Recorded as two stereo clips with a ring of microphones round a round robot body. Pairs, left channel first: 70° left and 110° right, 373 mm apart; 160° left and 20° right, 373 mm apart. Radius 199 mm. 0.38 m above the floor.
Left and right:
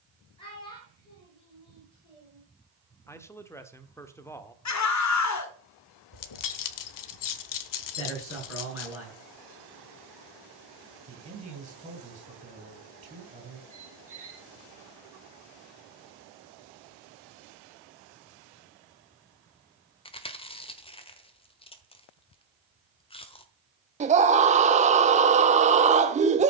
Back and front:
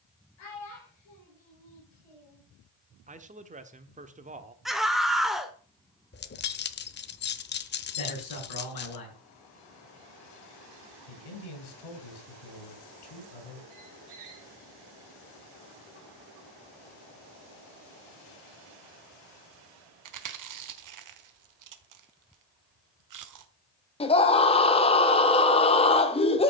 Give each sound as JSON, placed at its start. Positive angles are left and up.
{"t": 0.4, "sound": "a child speaking", "azimuth_deg": 145, "distance_m": 6.0}
{"t": 3.1, "sound": "a man speaking", "azimuth_deg": -5, "distance_m": 1.2}
{"t": 4.7, "sound": "a scream", "azimuth_deg": 65, "distance_m": 1.3}
{"t": 6.1, "sound": "keys jangling", "azimuth_deg": 95, "distance_m": 0.9}
{"t": 8.0, "sound": "a man speaking", "azimuth_deg": 125, "distance_m": 6.5}
{"t": 11.1, "sound": "a man speaking", "azimuth_deg": 170, "distance_m": 3.5}
{"t": 13.7, "sound": "a squeak", "azimuth_deg": -40, "distance_m": 4.0}
{"t": 20.1, "sound": "chewing", "azimuth_deg": -5, "distance_m": 1.3}
{"t": 24.0, "sound": "a scream", "azimuth_deg": -150, "distance_m": 1.0}